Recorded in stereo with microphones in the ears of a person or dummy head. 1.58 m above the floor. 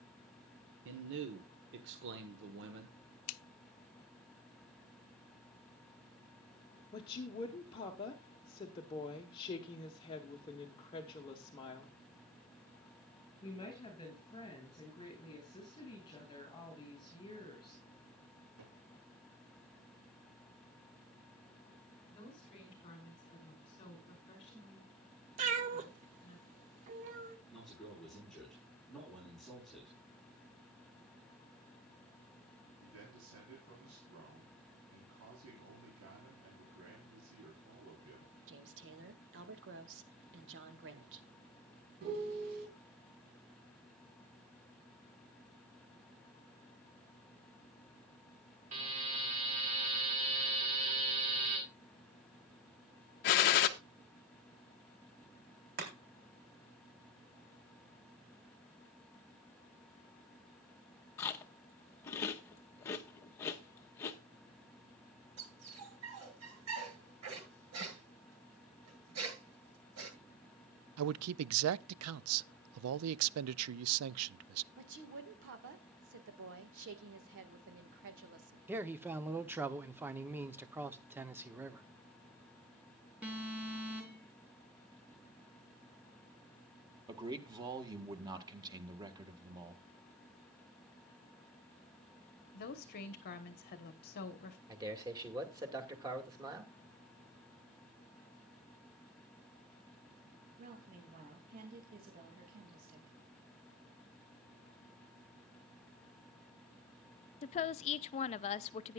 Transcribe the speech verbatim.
"Inu!" exclaimed the women. "But you wouldn't, Papa," said the boy, shaking his head with an incredulous smile. "We might have been friends and greatly assisted each other all these years." Those strange garments that looked so refreshingly... Not a girl was injured, not one insulted. He then descended from his throne, and causing only Ganem and the Grand Vizier follow him, James Taylor, Albert Gross, and John Greenwich. "I would keep exact accounts of all the expenditure you sanctioned, Mister "But you wouldn't, Papa," said the boy, shaking his head with an incredulous smile. Here he found little trouble in finding means to cross the Tennessee River. A great volume would not contain the record of them all. Those strange garments had looked so... Ref- I dare say she would, said Doctor Carr with a smile. Ralph, meanwhile, handed Isabel her candlestick. "Suppose each one of us were to be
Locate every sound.
0.8 s a man speaking: 65° right (ahead or behind), 1.4 m
3.3 s scissors: 75° left (ahead or behind), 0.6 m
6.9 s a woman speaking: 25° left (ahead or behind), 1.3 m
13.4 s a woman speaking: 25° left (ahead or behind), 9 m
18.6 s a cupboard door: 85° right, 6 m
22.1 s a woman speaking: 30° left (ahead or behind), 3.5 m
25.4 s a cat meowing: 35° right (ahead or behind), 1.4 m
27.5 s a man speaking: centre (ahead or behind), 9.5 m
32.8 s a man speaking: 85° right, 4 m
38.5 s a woman speaking: 65° right (ahead or behind), 2 m
42.0 s a piano: 50° right (ahead or behind), 3 m
48.7 s a buzzer: 40° right (ahead or behind), 3 m
53.2 s a gunshot: 40° left (ahead or behind), 0.8 m
55.8 s chopping: 55° right (ahead or behind), 4 m
61.2 s chewing: 15° left (ahead or behind), 0.8 m
65.4 s a dog barking: 80° right, 9 m
71.0 s a man speaking: 85° right, 0.5 m
74.8 s a woman speaking: 60° right (ahead or behind), 1.9 m
78.7 s a man speaking: 10° right (ahead or behind), 0.9 m
83.2 s an alarm: 10° right (ahead or behind), 3.5 m
87.1 s a man speaking: 20° right (ahead or behind), 1.6 m
92.5 s a woman speaking: 50° left (ahead or behind), 1.4 m
94.7 s a man speaking: 20° right (ahead or behind), 2.5 m
100.6 s a woman speaking: 50° right (ahead or behind), 2.5 m
107.4 s a woman speaking: 35° left (ahead or behind), 0.5 m